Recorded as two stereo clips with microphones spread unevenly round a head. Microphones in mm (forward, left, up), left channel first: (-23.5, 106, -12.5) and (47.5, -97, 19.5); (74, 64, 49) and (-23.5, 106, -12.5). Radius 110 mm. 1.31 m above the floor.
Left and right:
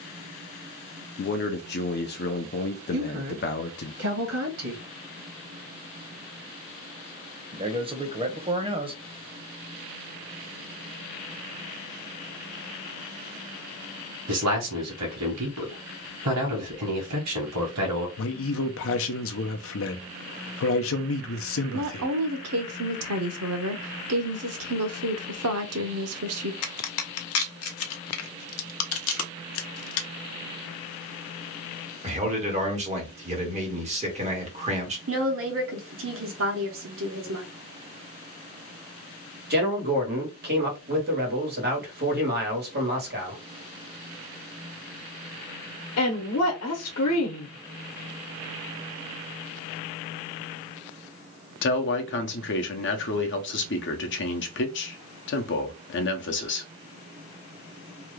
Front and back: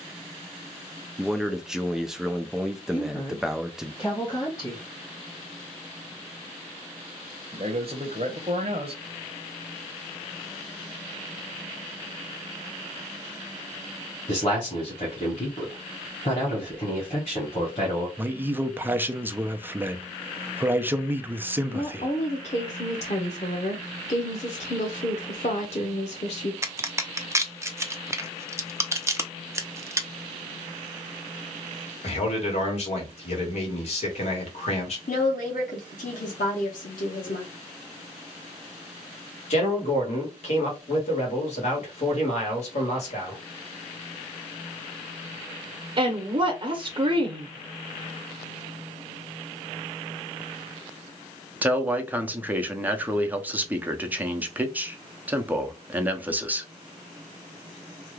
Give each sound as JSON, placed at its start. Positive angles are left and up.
{"t": 1.2, "sound": "a man speaking", "azimuth_deg": 95, "distance_m": 0.5}
{"t": 2.9, "sound": "a woman speaking", "azimuth_deg": -85, "distance_m": 1.0}
{"t": 7.5, "sound": "a man speaking", "azimuth_deg": -130, "distance_m": 0.5}
{"t": 14.3, "sound": "a man speaking", "azimuth_deg": -85, "distance_m": 1.1}
{"t": 18.2, "sound": "a man speaking", "azimuth_deg": 90, "distance_m": 0.6}
{"t": 21.7, "sound": "a woman speaking", "azimuth_deg": -80, "distance_m": 0.7}
{"t": 26.6, "sound": "a crack", "azimuth_deg": 95, "distance_m": 0.8}
{"t": 32.0, "sound": "a man speaking", "azimuth_deg": -10, "distance_m": 1.4}
{"t": 35.1, "sound": "a woman speaking", "azimuth_deg": -45, "distance_m": 1.1}
{"t": 39.5, "sound": "a man speaking", "azimuth_deg": -30, "distance_m": 1.4}
{"t": 46.0, "sound": "a woman speaking", "azimuth_deg": 125, "distance_m": 0.9}
{"t": 51.6, "sound": "a man speaking", "azimuth_deg": 105, "distance_m": 0.8}